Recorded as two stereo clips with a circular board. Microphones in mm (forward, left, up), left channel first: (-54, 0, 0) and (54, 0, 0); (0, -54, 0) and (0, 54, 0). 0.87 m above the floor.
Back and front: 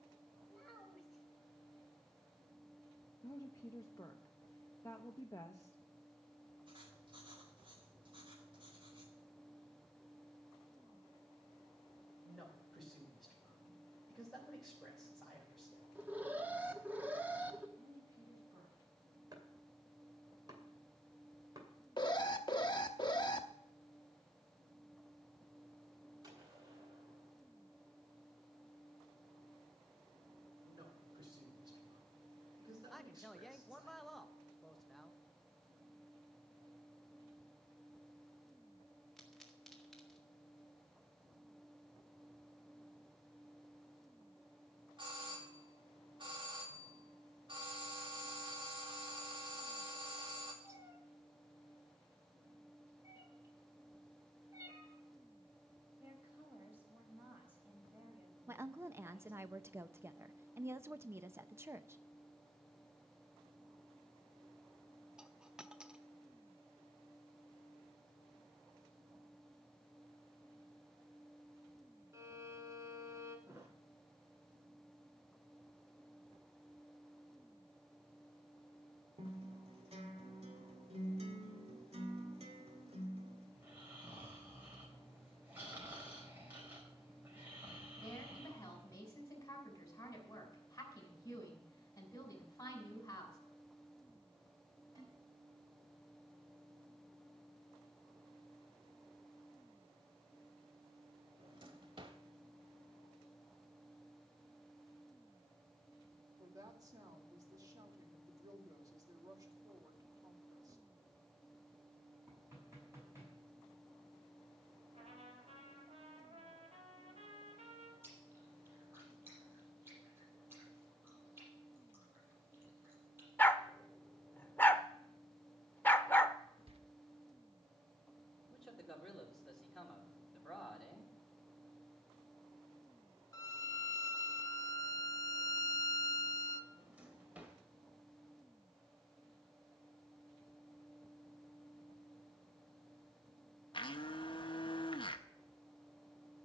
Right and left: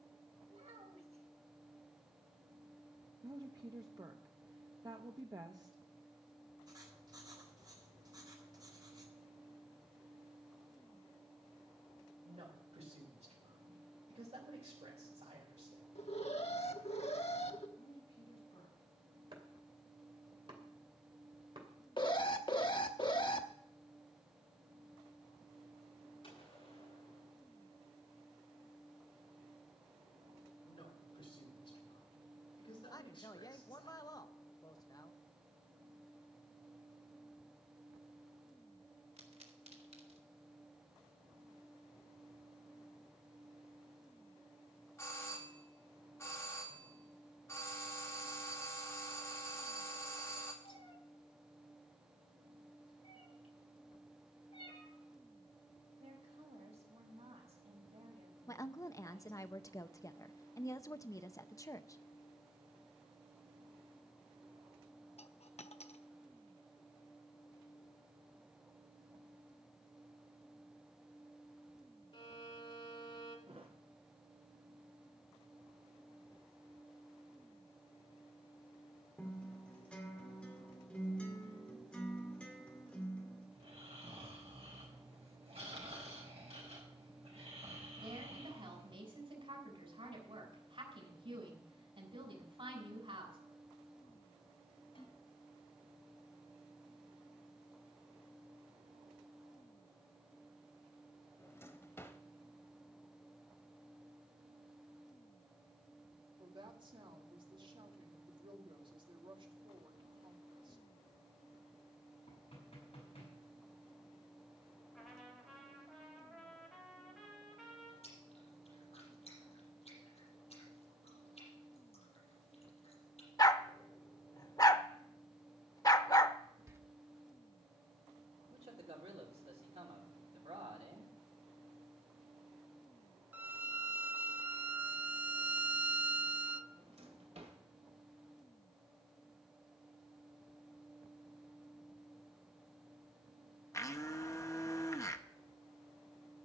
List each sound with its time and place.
0.5 s a child speaking: 90° left, 3 m
3.2 s a woman speaking: 130° left, 0.8 m
6.7 s writing: 40° left, 4 m
12.2 s a man speaking: 90° left, 4 m
15.9 s an alarm: 75° right, 0.9 m
17.8 s a woman speaking: 55° right, 6 m
19.3 s chopping: 50° left, 2.5 m
22.0 s an alarm: 135° right, 0.8 m
26.2 s a gunshot: 55° right, 8 m
30.6 s a man speaking: 50° right, 7.5 m
32.9 s a man speaking: 95° right, 0.7 m
39.2 s a pop: 95° left, 1.8 m
45.0 s a doorbell: 30° right, 2.5 m
50.6 s a cat meowing: 60° right, 2.0 m
56.0 s a woman speaking: 75° left, 4.5 m
58.5 s a woman speaking: 50° right, 0.6 m
65.2 s a dropped coin: 80° right, 0.6 m
72.1 s a violin: 60° right, 1.6 m
73.5 s a thud: 65° left, 2.5 m
79.2 s a guitar: 10° right, 2.5 m
83.5 s snoring: 70° left, 4.5 m
88.0 s a woman speaking: 115° left, 3.5 m
95.0 s a snare drum: 50° right, 8.5 m
101.4 s a drawer: 25° right, 1.0 m
106.4 s a woman speaking: 50° left, 2.0 m
112.3 s knocking: 65° right, 6 m
114.9 s a trumpet: straight ahead, 4 m
118.0 s chewing: 70° right, 6.5 m
123.4 s a dog barking: 120° right, 0.6 m
126.7 s a door slam: 25° left, 0.8 m
128.5 s a man speaking: 95° left, 3 m
133.3 s a violin: 155° left, 0.5 m
136.8 s a drawer: 75° left, 1.8 m
143.7 s a blender: 150° right, 0.7 m